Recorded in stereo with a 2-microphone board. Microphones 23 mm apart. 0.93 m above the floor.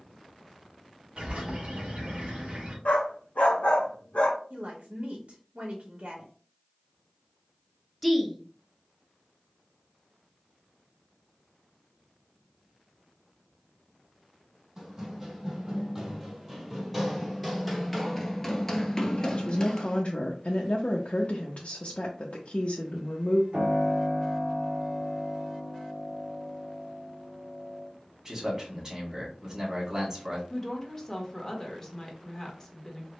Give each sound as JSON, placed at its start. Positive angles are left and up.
{"t": 1.2, "sound": "a bird", "side_deg": -60, "distance_m": 2.0}
{"t": 2.9, "sound": "a dog barking", "side_deg": 75, "distance_m": 1.0}
{"t": 4.5, "sound": "a woman speaking", "side_deg": -70, "distance_m": 1.1}
{"t": 8.0, "sound": "a woman speaking", "side_deg": 5, "distance_m": 0.9}
{"t": 14.8, "sound": "running footsteps", "side_deg": -25, "distance_m": 2.0}
{"t": 19.2, "sound": "a woman speaking", "side_deg": 70, "distance_m": 0.6}
{"t": 23.5, "sound": "a piano", "side_deg": -70, "distance_m": 1.8}
{"t": 28.2, "sound": "a man speaking", "side_deg": -25, "distance_m": 1.9}
{"t": 30.5, "sound": "a woman speaking", "side_deg": 20, "distance_m": 1.1}